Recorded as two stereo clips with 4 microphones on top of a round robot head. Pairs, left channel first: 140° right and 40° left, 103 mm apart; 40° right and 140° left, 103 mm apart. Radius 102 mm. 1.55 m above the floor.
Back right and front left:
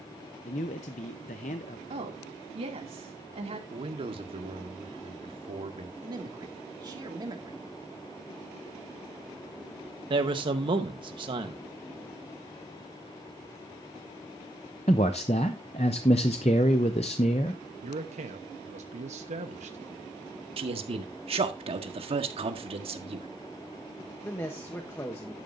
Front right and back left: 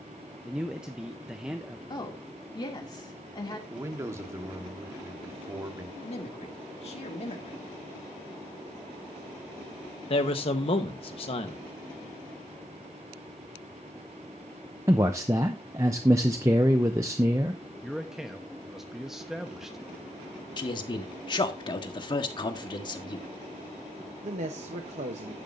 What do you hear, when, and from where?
0.5 s a man speaking: 140° right, 0.7 m
1.9 s a woman speaking: 10° left, 2.5 m
3.7 s a man speaking: 75° left, 1.6 m
6.0 s a man speaking: 15° right, 2 m
10.1 s a man speaking: 5° right, 1.2 m
14.9 s a man speaking: 160° right, 0.5 m
17.8 s a man speaking: 55° left, 1.0 m
20.6 s a man speaking: 5° left, 1.5 m
24.2 s a man speaking: 150° left, 0.9 m